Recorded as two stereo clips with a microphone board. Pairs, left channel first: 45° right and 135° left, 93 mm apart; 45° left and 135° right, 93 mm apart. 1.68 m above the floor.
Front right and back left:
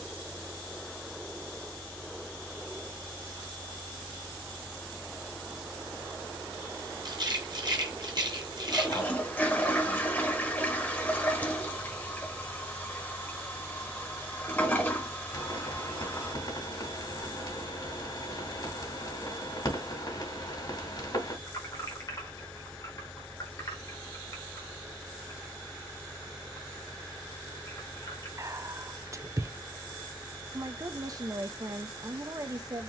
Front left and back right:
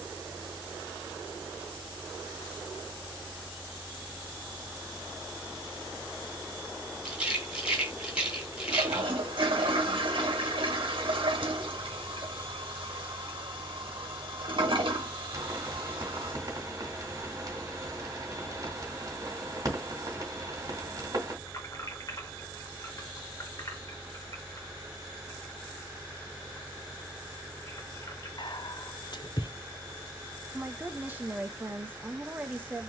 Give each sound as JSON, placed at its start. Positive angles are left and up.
{"t": 7.0, "sound": "a rattle", "azimuth_deg": 145, "distance_m": 2.5}
{"t": 8.7, "sound": "a toilet flushing", "azimuth_deg": -115, "distance_m": 1.3}
{"t": 15.3, "sound": "a pop", "azimuth_deg": -85, "distance_m": 2.5}
{"t": 21.5, "sound": "keys jangling", "azimuth_deg": 0, "distance_m": 1.6}
{"t": 28.4, "sound": "whispering", "azimuth_deg": 80, "distance_m": 0.6}
{"t": 30.5, "sound": "a woman speaking", "azimuth_deg": 160, "distance_m": 0.7}